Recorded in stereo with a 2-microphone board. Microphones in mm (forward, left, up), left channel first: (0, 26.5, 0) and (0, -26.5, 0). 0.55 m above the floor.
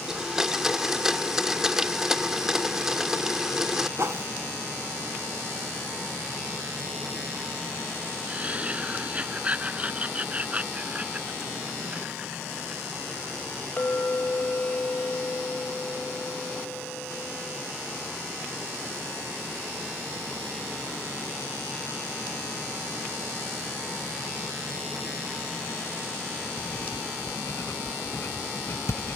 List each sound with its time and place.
0.1 s a blender: 10° right (ahead or behind)
4.0 s a whoosh: 55° right (ahead or behind)
8.3 s laughter: 25° right (ahead or behind)
13.8 s a clink: 35° left (ahead or behind)
26.6 s writing: 60° left (ahead or behind)